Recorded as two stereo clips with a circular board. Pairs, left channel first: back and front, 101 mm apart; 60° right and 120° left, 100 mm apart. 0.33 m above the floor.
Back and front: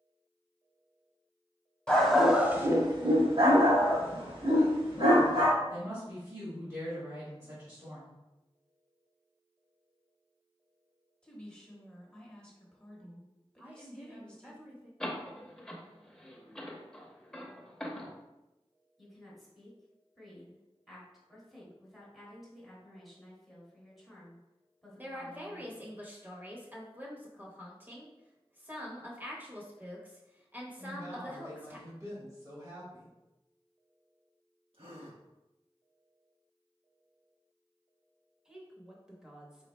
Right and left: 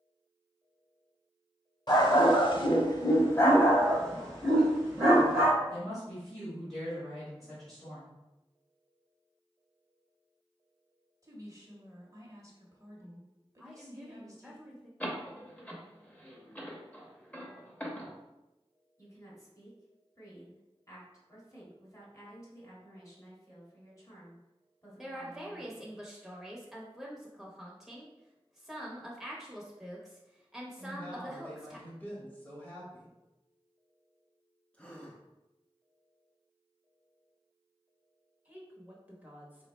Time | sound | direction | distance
1.9 | a dog barking | 100° right | 0.9 m
5.6 | a woman speaking | 25° left | 1.4 m
11.2 | a woman speaking | 105° left | 1.0 m
13.6 | a woman speaking | 45° left | 0.8 m
15.0 | a door slam | 105° right | 0.6 m
19.0 | a woman speaking | 90° right | 1.2 m
25.0 | a woman speaking | 40° left | 0.9 m
30.8 | a woman speaking | 5° right | 1.4 m
34.7 | a gasp | 20° left | 1.0 m
38.5 | a woman speaking | 70° left | 0.8 m